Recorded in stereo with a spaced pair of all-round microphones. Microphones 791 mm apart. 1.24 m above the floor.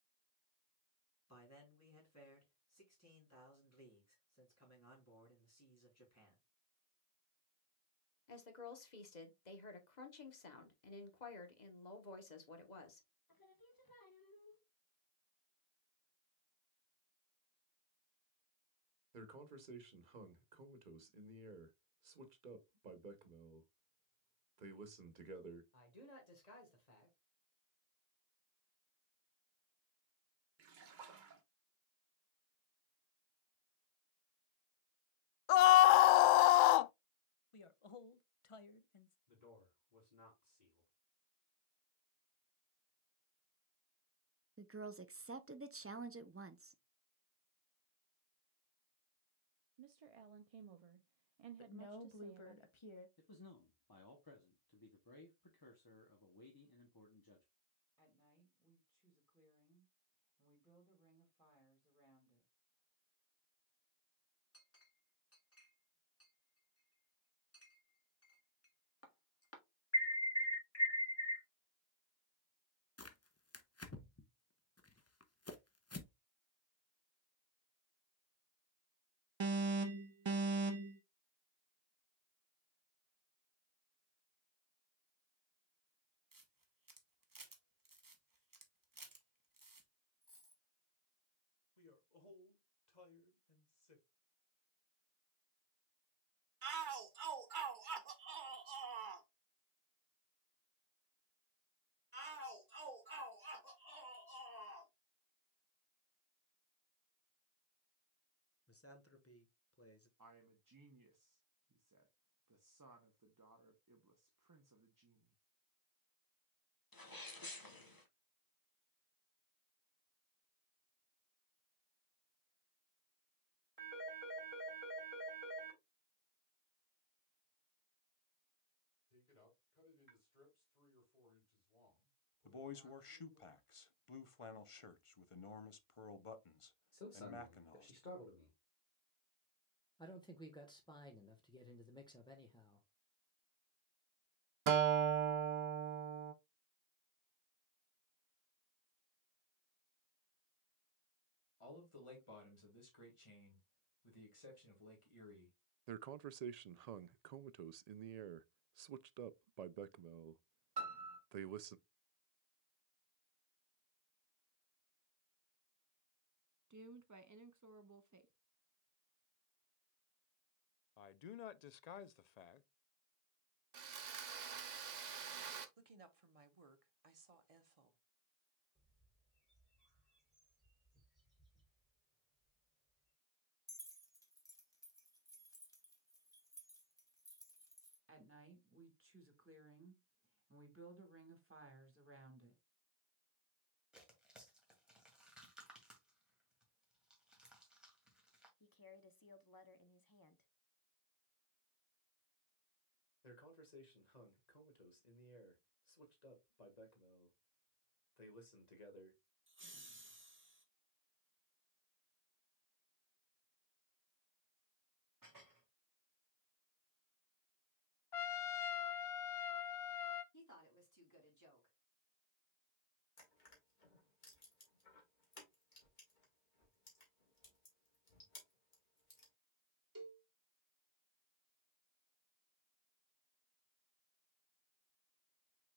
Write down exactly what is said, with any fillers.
By then we had fared sixteen thousand leagues since coming on board in the seas of Japan. As the girls feasted, they heard a crunching sound and inquired in low voices what it was. Their conversation hung comatose in the air, switched up by Bechamel. They listened together. I do not disguise the fact. Oh! We are old, tired, and... The door was not sealed. The girls accepted the challenge at once. Mister Allen came over and had much no bluebird appeared. It was known by all present to be the brave precursor of a weighty and important judgment. At night, we choose a clearing, and we build a ring of fires around it. We are old, tired, and sick. Ow! Ow! Ow! Ow! Ow! Ow! Ow! Ow! Ow! Ow! Ow! Misanthropy plays. I am a genius, he said, the son of the daughter of Iblis, prince of the genii. Take it up, cut it into strips three or four inches long. The boys wore shoe packs, blue flannel shirts with enormous pearl buttons, so and mackinaws. She startled me. I don't think we've got spine enough to get into the mix-up anyhow. All of the lake bottoms of this great chain, with the exception of Lake Erie. Their conversation hung comatose in the air, switched up by Bechamel. They listened. Doomed by inexorable fate. I do not disguise the fact. Looking up from my work, I saw Ethel. At night, we choose a clearing, and we build a ring of fires around it. He carried a sealed letter in his hand. Their conversation hung comatose in the air, switched up by Bechamel. They listened together. He thought it was too good a joke.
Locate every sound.
1.3 s a man speaking: 20° left (ahead or behind), 3 m
8.3 s a woman speaking: 60° left (ahead or behind), 1.2 m
13.3 s singing: 30° left (ahead or behind), 0.9 m
19.1 s a man speaking: 85° right, 1.1 m
25.7 s a man speaking: 55° left (ahead or behind), 1.5 m
30.6 s a splash: 80° right, 0.9 m
35.5 s a scream: 85° left, 0.5 m
37.5 s a man speaking: 45° left (ahead or behind), 0.6 m
39.3 s a man speaking: 70° left (ahead or behind), 3 m
44.6 s a woman speaking: 20° right (ahead or behind), 0.5 m
49.8 s a woman speaking: 50° right (ahead or behind), 0.6 m
51.6 s a woman speaking: 40° left (ahead or behind), 0.8 m
53.2 s a man speaking: 30° left (ahead or behind), 0.8 m
58.0 s a woman speaking: 5° left (ahead or behind), 1.9 m
64.5 s a clink: 20° left (ahead or behind), 1.1 m
69.9 s an alarm: 30° left (ahead or behind), 1.9 m
73.0 s tearing paper: 20° left (ahead or behind), 0.5 m
79.4 s an alarm: 35° right (ahead or behind), 0.7 m
86.3 s a camera shutter: 25° right (ahead or behind), 0.9 m
90.2 s a dropped coin: 15° left (ahead or behind), 3.5 m
91.8 s a man speaking: 60° left (ahead or behind), 1.6 m
96.6 s a shout: 80° right, 1.1 m
102.1 s a shout: 15° left (ahead or behind), 3 m
108.7 s a man speaking: 20° left (ahead or behind), 1.0 m
110.2 s a man speaking: 25° right (ahead or behind), 0.8 m
116.9 s a sneeze: 25° left (ahead or behind), 1.1 m
123.8 s a phone ringing: 15° right (ahead or behind), 3 m
129.1 s a man speaking: 65° left (ahead or behind), 3 m
132.4 s a man speaking: 45° left (ahead or behind), 0.7 m
136.9 s a man speaking: 75° left (ahead or behind), 1.5 m
140.0 s a man speaking: 5° left (ahead or behind), 1.1 m
144.7 s a guitar: 45° right (ahead or behind), 0.5 m
151.6 s a man speaking: 40° left (ahead or behind), 1.7 m
155.9 s a man speaking: 60° right (ahead or behind), 0.5 m
160.8 s a piano: 30° right (ahead or behind), 1.1 m
166.7 s a woman speaking: 25° right (ahead or behind), 0.6 m
171.0 s a man speaking: 60° left (ahead or behind), 0.5 m
173.7 s sawing: 65° right (ahead or behind), 0.8 m
175.8 s a woman speaking: 45° right (ahead or behind), 0.9 m
178.8 s a bird: centre (ahead or behind), 3 m
183.7 s keys jangling: 5° left (ahead or behind), 1.0 m
188.1 s a woman speaking: 15° right (ahead or behind), 1.5 m
193.9 s tearing paper: centre (ahead or behind), 1.9 m
198.6 s a woman speaking: 30° left (ahead or behind), 0.7 m
203.2 s a man speaking: 55° left (ahead or behind), 1.7 m
209.5 s laughter: 15° right (ahead or behind), 1.3 m
215.2 s dishes clattering: 25° right (ahead or behind), 1.9 m
218.1 s a trumpet: 50° left (ahead or behind), 0.6 m
220.3 s a woman speaking: 20° left (ahead or behind), 2.5 m
223.2 s crushing: 70° left (ahead or behind), 1.9 m
229.9 s a cowbell: 25° right (ahead or behind), 0.9 m